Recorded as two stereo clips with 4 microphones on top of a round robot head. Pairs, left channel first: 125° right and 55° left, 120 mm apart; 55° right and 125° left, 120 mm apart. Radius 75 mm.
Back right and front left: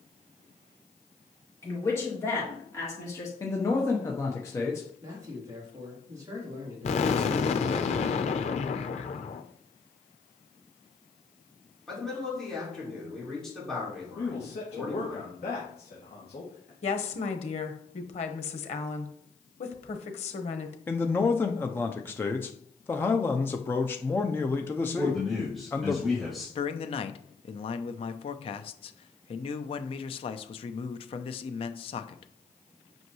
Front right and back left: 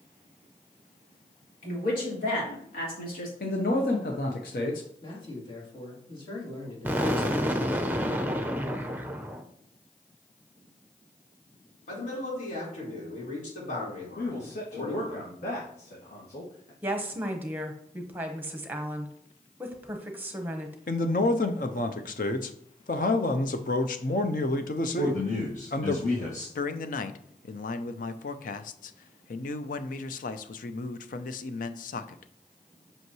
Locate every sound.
1.6 s a woman speaking: 55° right, 4.5 m; by 3.3 s 60° right, 3.5 m
3.4 s a man speaking: 55° right, 1.0 m
5.0 s a man speaking: 5° right, 3 m
6.8 s an explosion: 160° right, 0.6 m
11.9 s a man speaking: 35° right, 4.5 m
14.2 s a man speaking: 85° right, 1.8 m
16.8 s a woman speaking: 160° right, 1.1 m
20.9 s a man speaking: 50° right, 0.6 m
25.0 s a man speaking: 30° right, 1.7 m
26.6 s a man speaking: 75° right, 0.6 m